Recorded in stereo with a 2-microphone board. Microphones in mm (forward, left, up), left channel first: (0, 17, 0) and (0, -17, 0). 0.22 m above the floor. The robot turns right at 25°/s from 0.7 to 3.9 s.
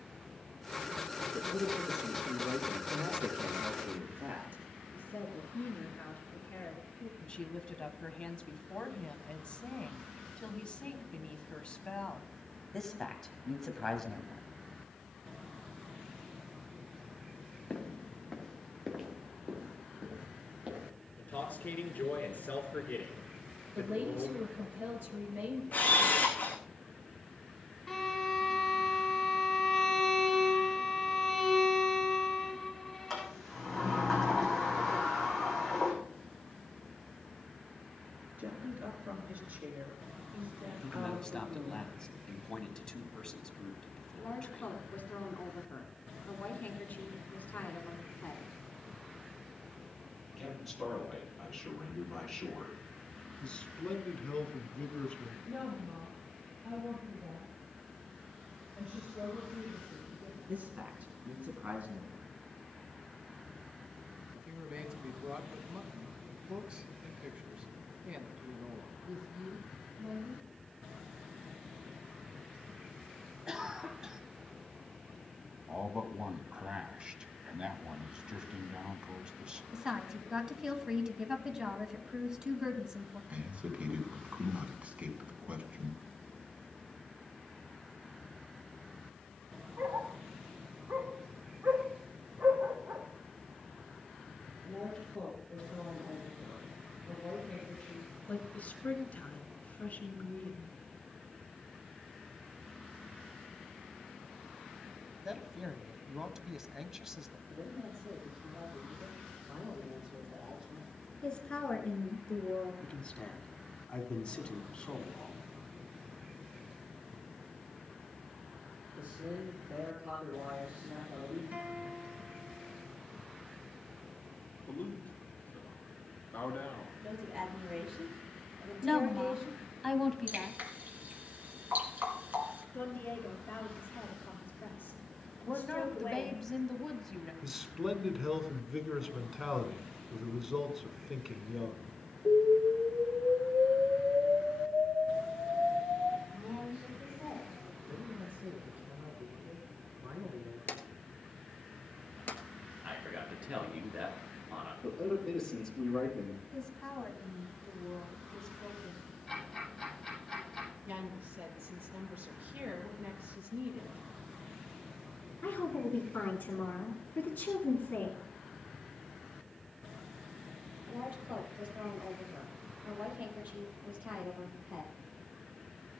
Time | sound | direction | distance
1.3 | a man speaking | 175° right | 2 m
2.9 | a man speaking | 45° right (ahead or behind) | 4 m
4.9 | a woman speaking | 60° left (ahead or behind) | 2.5 m
7.2 | a woman speaking | 35° left (ahead or behind) | 1.4 m
12.7 | a man speaking | 15° left (ahead or behind) | 1.3 m
17.7 | footsteps | 30° left (ahead or behind) | 2 m
21.2 | a man speaking | 60° left (ahead or behind) | 3.5 m
23.8 | a woman speaking | 75° right (ahead or behind) | 4.5 m
25.7 | a camera shutter | 55° left (ahead or behind) | 3 m
27.9 | a violin | 10° left (ahead or behind) | 1.1 m
33.1 | a sliding door | centre (ahead or behind) | 5 m
38.4 | a woman speaking | 65° right (ahead or behind) | 4 m
40.8 | a man speaking | 25° left (ahead or behind) | 1.7 m
44.2 | a woman speaking | 55° left (ahead or behind) | 2.5 m
50.4 | a man speaking | centre (ahead or behind) | 6 m
53.4 | a man speaking | 35° left (ahead or behind) | 2 m
55.5 | a woman speaking | 20° right (ahead or behind) | 5.5 m
60.5 | a man speaking | 55° right (ahead or behind) | 2.5 m
64.3 | a man speaking | 40° right (ahead or behind) | 1.6 m
69.0 | a woman speaking | 15° right (ahead or behind) | 6.5 m
73.5 | a cough | 20° right (ahead or behind) | 1.1 m
75.7 | a man speaking | 30° right (ahead or behind) | 1.2 m
79.7 | a woman speaking | 25° right (ahead or behind) | 1.9 m
83.3 | a man speaking | 45° right (ahead or behind) | 2.5 m
89.8 | a dog barking | 85° right | 5 m
94.6 | a woman speaking | centre (ahead or behind) | 5 m
98.3 | a woman speaking | 50° left (ahead or behind) | 2 m
105.2 | a man speaking | 15° right (ahead or behind) | 1.0 m
107.5 | a man speaking | 20° right (ahead or behind) | 7.5 m
111.2 | a woman speaking | 30° left (ahead or behind) | 2.5 m
112.8 | a man speaking | 35° left (ahead or behind) | 1.7 m
119.0 | a man speaking | 50° right (ahead or behind) | 7 m
121.5 | a guitar | 55° right (ahead or behind) | 3 m
124.7 | a man speaking | 65° left (ahead or behind) | 3.5 m
127.0 | a woman speaking | 25° right (ahead or behind) | 5 m
128.8 | a woman speaking | centre (ahead or behind) | 1.4 m
130.3 | dripping | 65° right (ahead or behind) | 3 m
132.7 | a woman speaking | 65° left (ahead or behind) | 3 m
135.5 | a woman speaking | 15° left (ahead or behind) | 1.0 m
137.4 | a man speaking | 10° right (ahead or behind) | 1.7 m
142.2 | an explosion | 5° right (ahead or behind) | 6 m
146.3 | a woman speaking | 40° right (ahead or behind) | 8.5 m
147.8 | a man speaking | 65° right (ahead or behind) | 3.5 m
150.7 | a drawer | 65° left (ahead or behind) | 1.3 m
152.8 | a man speaking | 40° right (ahead or behind) | 3 m
154.8 | a man speaking | 10° left (ahead or behind) | 6 m
156.5 | a woman speaking | 25° left (ahead or behind) | 1.8 m
159.3 | ticking | 5° left (ahead or behind) | 8.5 m
160.9 | a woman speaking | 75° right (ahead or behind) | 5 m
165.4 | a woman speaking | 60° left (ahead or behind) | 2.5 m
170.9 | a woman speaking | 50° right (ahead or behind) | 5 m